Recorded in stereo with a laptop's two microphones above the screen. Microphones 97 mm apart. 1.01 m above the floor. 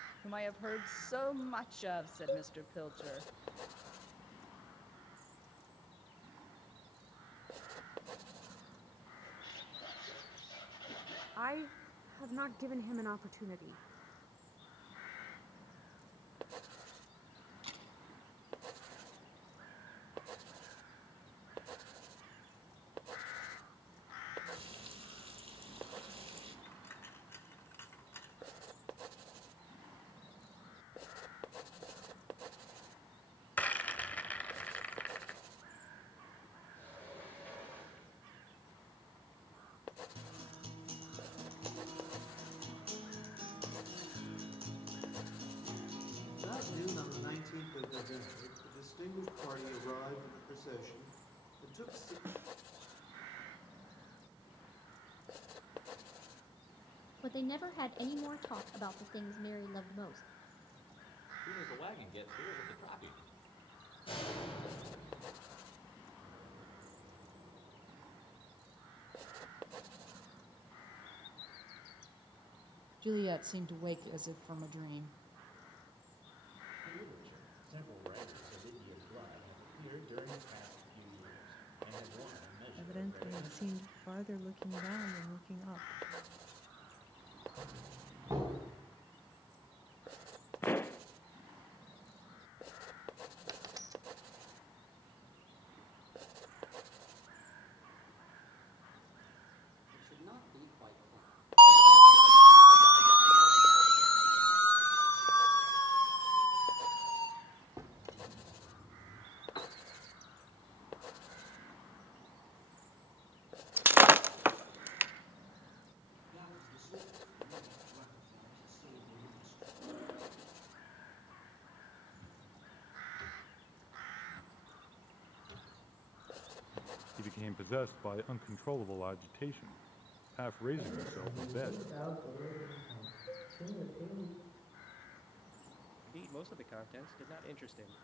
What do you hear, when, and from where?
0.2 s a woman speaking: 5° left (ahead or behind), 0.7 m
2.3 s a cowbell: 75° left (ahead or behind), 0.6 m
9.2 s a squeak: 55° left (ahead or behind), 6.5 m
11.4 s a woman speaking: 30° right (ahead or behind), 0.6 m
17.6 s a camera shutter: 85° right, 4 m
24.5 s frying: 70° right (ahead or behind), 2.5 m
26.6 s a dropped coin: 25° left (ahead or behind), 1.4 m
33.6 s a rattle: 15° left (ahead or behind), 1.5 m
36.7 s a sliding door: 20° left (ahead or behind), 10 m
40.1 s a guitar: 75° right (ahead or behind), 3.5 m
46.4 s a man speaking: 35° left (ahead or behind), 3 m
52.2 s a snare drum: 25° right (ahead or behind), 1.0 m
57.2 s a woman speaking: 40° left (ahead or behind), 0.9 m
61.5 s a man speaking: 70° left (ahead or behind), 3 m
64.1 s a door slam: 65° left (ahead or behind), 5 m
66.2 s an explosion: 65° right (ahead or behind), 5.5 m
73.0 s a woman speaking: 50° right (ahead or behind), 0.7 m
76.8 s a man speaking: 60° right (ahead or behind), 3.5 m
82.8 s a woman speaking: 5° right (ahead or behind), 0.7 m
87.6 s a doorbell: 30° right (ahead or behind), 9 m
90.6 s a pop: 20° left (ahead or behind), 0.7 m
93.5 s a dropped coin: 35° right (ahead or behind), 1.0 m
99.9 s a man speaking: 45° right (ahead or behind), 3.5 m
101.6 s a siren: 60° right (ahead or behind), 2.5 m; by 107.3 s 45° left (ahead or behind), 5.5 m
107.8 s a drawer: 30° right (ahead or behind), 1.4 m
109.5 s a piano: 50° left (ahead or behind), 1.3 m
113.8 s breaking glass: 20° right (ahead or behind), 0.5 m
116.3 s a man speaking: 85° right, 9 m
119.8 s breathing: 20° right (ahead or behind), 8.5 m
122.1 s a cupboard door: 45° right (ahead or behind), 4 m
127.2 s a man speaking: 20° left (ahead or behind), 0.5 m
130.8 s a man speaking: 10° left (ahead or behind), 4.5 m
133.3 s a cowbell: 25° left (ahead or behind), 3.5 m
136.1 s a man speaking: 5° left (ahead or behind), 1.5 m